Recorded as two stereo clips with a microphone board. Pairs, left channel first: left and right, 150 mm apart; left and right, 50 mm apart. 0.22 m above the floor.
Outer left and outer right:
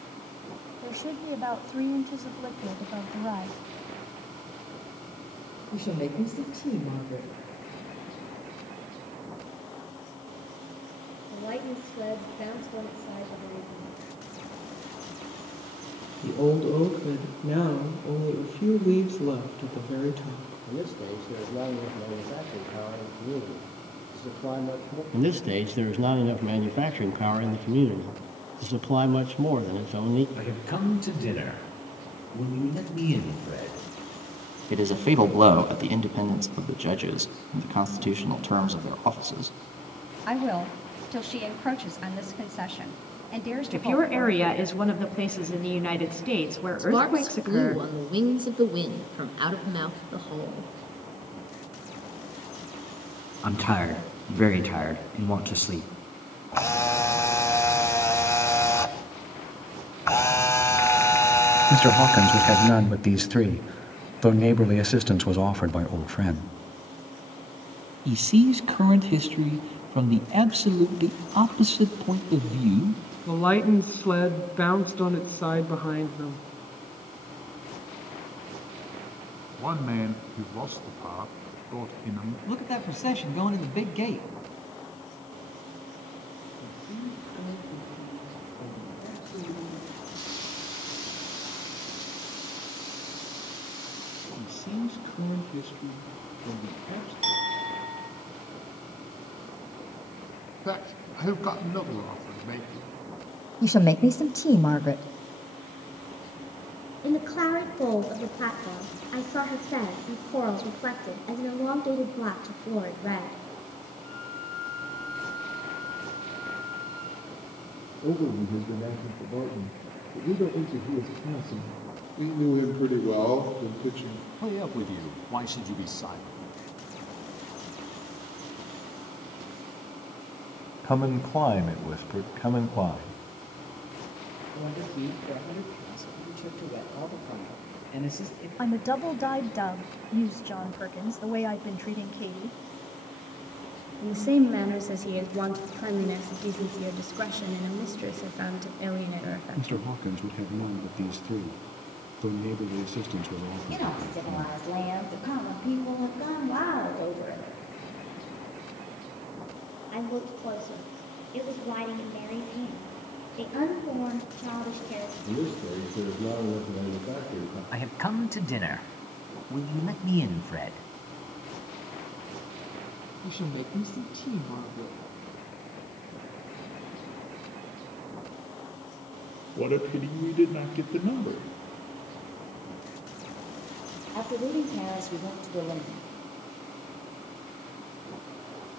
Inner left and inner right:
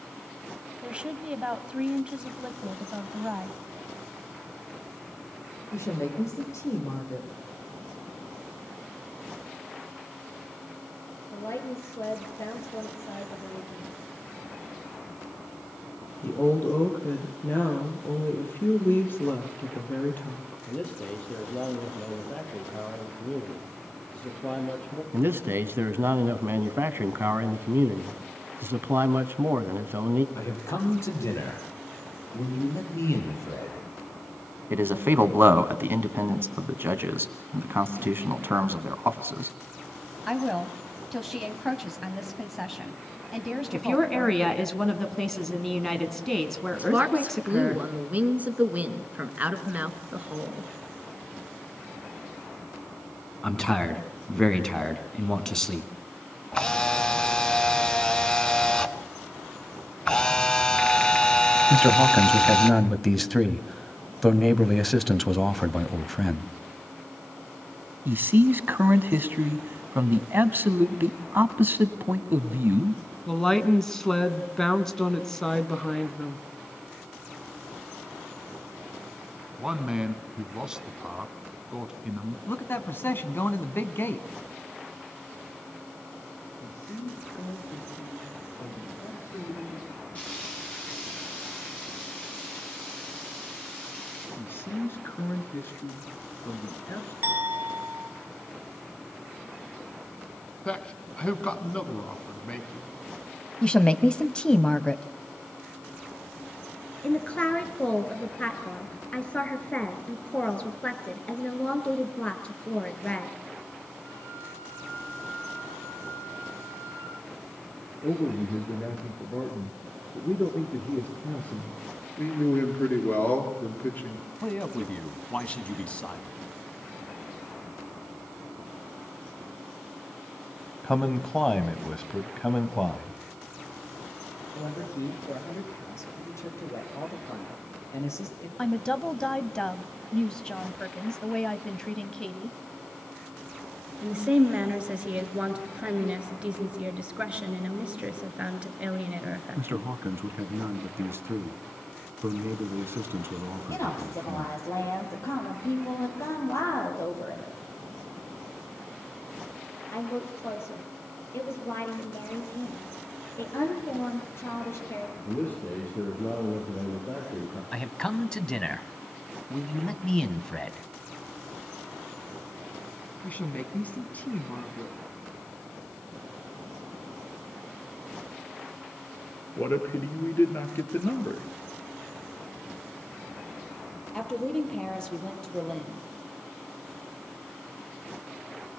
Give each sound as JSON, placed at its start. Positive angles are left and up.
{"t": 0.8, "sound": "a woman speaking", "side_deg": -20, "distance_m": 1.5}
{"t": 5.7, "sound": "a woman speaking", "side_deg": 75, "distance_m": 7.5}
{"t": 11.3, "sound": "a woman speaking", "side_deg": 70, "distance_m": 5.0}
{"t": 16.2, "sound": "a woman speaking", "side_deg": 45, "distance_m": 5.5}
{"t": 20.7, "sound": "a man speaking", "side_deg": 25, "distance_m": 6.0}
{"t": 25.1, "sound": "a man speaking", "side_deg": -50, "distance_m": 1.5}
{"t": 30.4, "sound": "a man speaking", "side_deg": 75, "distance_m": 6.0}
{"t": 34.7, "sound": "a man speaking", "side_deg": -50, "distance_m": 1.8}
{"t": 40.3, "sound": "a woman speaking", "side_deg": -5, "distance_m": 1.8}
{"t": 43.7, "sound": "a woman speaking", "side_deg": 10, "distance_m": 2.5}
{"t": 46.8, "sound": "a woman speaking", "side_deg": -35, "distance_m": 2.5}
{"t": 53.4, "sound": "a man speaking", "side_deg": 10, "distance_m": 2.0}
{"t": 56.5, "sound": "a camera shutter", "side_deg": 20, "distance_m": 1.4}
{"t": 61.7, "sound": "a man speaking", "side_deg": 5, "distance_m": 1.3}
{"t": 68.0, "sound": "a man speaking", "side_deg": -45, "distance_m": 1.4}
{"t": 73.3, "sound": "a woman speaking", "side_deg": 10, "distance_m": 1.9}
{"t": 79.6, "sound": "a man speaking", "side_deg": -15, "distance_m": 1.7}
{"t": 82.5, "sound": "a man speaking", "side_deg": 50, "distance_m": 1.5}
{"t": 86.6, "sound": "a man speaking", "side_deg": 80, "distance_m": 6.5}
{"t": 90.2, "sound": "frying", "side_deg": 25, "distance_m": 8.0}
{"t": 94.4, "sound": "a man speaking", "side_deg": 50, "distance_m": 4.0}
{"t": 97.2, "sound": "a clink", "side_deg": -45, "distance_m": 3.5}
{"t": 100.7, "sound": "a man speaking", "side_deg": 25, "distance_m": 2.5}
{"t": 103.6, "sound": "a woman speaking", "side_deg": 20, "distance_m": 1.0}
{"t": 107.0, "sound": "a woman speaking", "side_deg": 25, "distance_m": 3.5}
{"t": 114.0, "sound": "a flute", "side_deg": 80, "distance_m": 8.5}
{"t": 118.0, "sound": "a man speaking", "side_deg": 30, "distance_m": 3.5}
{"t": 122.2, "sound": "a man speaking", "side_deg": 40, "distance_m": 5.0}
{"t": 124.4, "sound": "a man speaking", "side_deg": 25, "distance_m": 1.7}
{"t": 130.8, "sound": "a man speaking", "side_deg": 15, "distance_m": 1.7}
{"t": 134.6, "sound": "a man speaking", "side_deg": 75, "distance_m": 5.0}
{"t": 138.6, "sound": "a woman speaking", "side_deg": 15, "distance_m": 1.1}
{"t": 144.0, "sound": "a woman speaking", "side_deg": -25, "distance_m": 3.5}
{"t": 149.6, "sound": "a man speaking", "side_deg": -55, "distance_m": 1.8}
{"t": 153.7, "sound": "a woman speaking", "side_deg": 80, "distance_m": 6.5}
{"t": 159.9, "sound": "a woman speaking", "side_deg": 60, "distance_m": 6.0}
{"t": 165.2, "sound": "a man speaking", "side_deg": 35, "distance_m": 7.0}
{"t": 167.7, "sound": "a man speaking", "side_deg": 15, "distance_m": 1.6}
{"t": 173.2, "sound": "a woman speaking", "side_deg": 35, "distance_m": 2.5}
{"t": 179.6, "sound": "a man speaking", "side_deg": 55, "distance_m": 3.5}
{"t": 184.1, "sound": "a woman speaking", "side_deg": 15, "distance_m": 6.0}